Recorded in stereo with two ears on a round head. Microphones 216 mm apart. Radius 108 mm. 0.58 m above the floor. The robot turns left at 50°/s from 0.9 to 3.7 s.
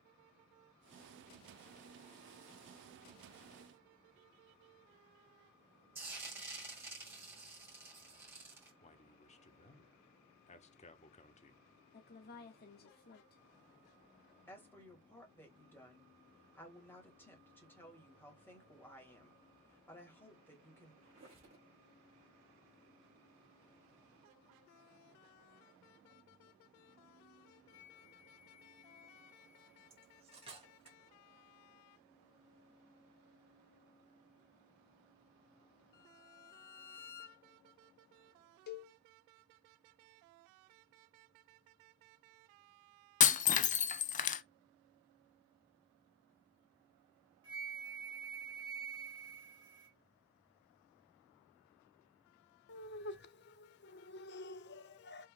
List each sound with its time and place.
6.0 s frying: 10° right (ahead or behind), 5.5 m
8.8 s a man speaking: 30° left (ahead or behind), 1.2 m
11.9 s a woman speaking: 40° left (ahead or behind), 1.3 m
14.5 s a woman speaking: 10° left (ahead or behind), 3.5 m
21.0 s a squeak: 25° right (ahead or behind), 4.5 m
27.7 s a flute: 10° left (ahead or behind), 3.5 m
29.9 s cutlery clinking: 25° right (ahead or behind), 4 m
35.9 s a violin: 45° left (ahead or behind), 0.9 m
38.7 s a cowbell: 40° left (ahead or behind), 0.9 m
43.2 s breaking glass: 30° left (ahead or behind), 0.6 m
47.4 s a flute: 20° right (ahead or behind), 3.5 m
52.7 s laughter: 45° left (ahead or behind), 0.8 m